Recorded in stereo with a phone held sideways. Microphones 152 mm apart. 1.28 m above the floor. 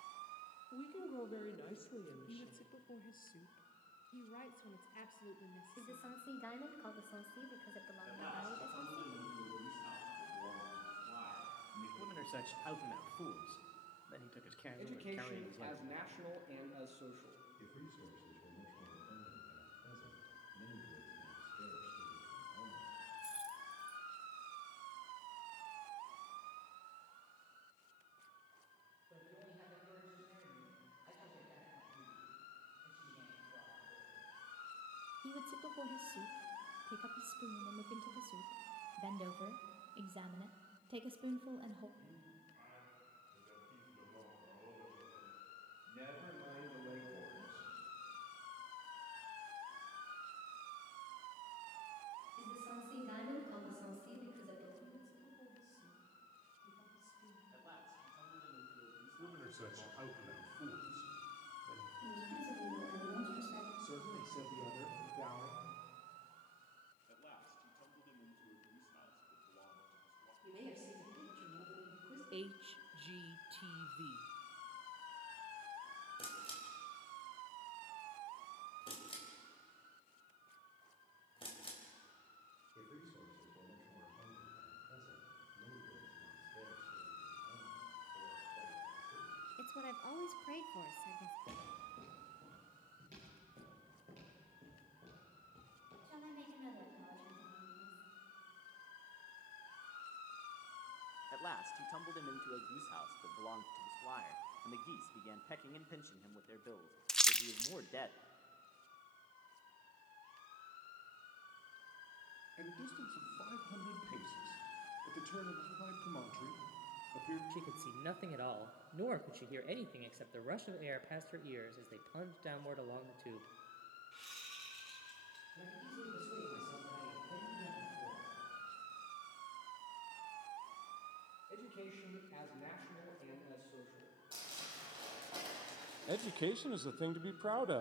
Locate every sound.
0.7 s a woman speaking: 35° left (ahead or behind), 1.8 m
2.3 s a woman speaking: 65° left (ahead or behind), 0.9 m
4.1 s a woman speaking: 65° left (ahead or behind), 1.4 m
5.8 s a woman speaking: 15° left (ahead or behind), 1.8 m
8.0 s a man speaking: 85° right, 9.5 m
12.0 s a man speaking: 10° left (ahead or behind), 1.5 m
14.8 s a man speaking: 45° right (ahead or behind), 1.8 m
17.6 s a man speaking: 60° left (ahead or behind), 6 m
23.2 s keys jangling: 5° right (ahead or behind), 0.6 m
29.1 s a man speaking: 10° right (ahead or behind), 7 m
35.2 s a woman speaking: 35° right (ahead or behind), 1.3 m
42.0 s a man speaking: 75° right (ahead or behind), 8.5 m
45.9 s a man speaking: 70° right (ahead or behind), 10 m
52.4 s a woman speaking: 70° right (ahead or behind), 8.5 m
54.8 s a woman speaking: 25° left (ahead or behind), 7.5 m
57.5 s a man speaking: 20° right (ahead or behind), 6 m
59.2 s a man speaking: 25° right (ahead or behind), 3.5 m
62.0 s a woman speaking: 75° right (ahead or behind), 8 m
63.8 s a man speaking: 30° left (ahead or behind), 2.5 m
67.1 s a man speaking: 75° left (ahead or behind), 3 m
70.4 s a woman speaking: 40° right (ahead or behind), 4 m
72.3 s a woman speaking: 40° right (ahead or behind), 0.6 m
76.2 s a camera shutter: 35° left (ahead or behind), 4 m
82.8 s a man speaking: 25° right (ahead or behind), 5.5 m
89.6 s a woman speaking: 70° left (ahead or behind), 0.8 m
91.5 s footsteps: 65° right (ahead or behind), 10 m; by 95.9 s 45° right (ahead or behind), 13 m
96.0 s a woman speaking: 65° right (ahead or behind), 6.5 m
101.3 s a man speaking: 15° left (ahead or behind), 0.8 m
107.1 s a splash: 5° left (ahead or behind), 0.5 m
112.6 s a man speaking: 60° left (ahead or behind), 1.9 m
117.5 s a man speaking: 75° right (ahead or behind), 0.6 m
124.1 s a whoosh: centre (ahead or behind), 7 m
125.5 s a man speaking: 80° right, 8 m
131.5 s a man speaking: 50° left (ahead or behind), 7.5 m
134.3 s crumpling: 30° right (ahead or behind), 7 m
136.1 s a man speaking: 30° right (ahead or behind), 0.5 m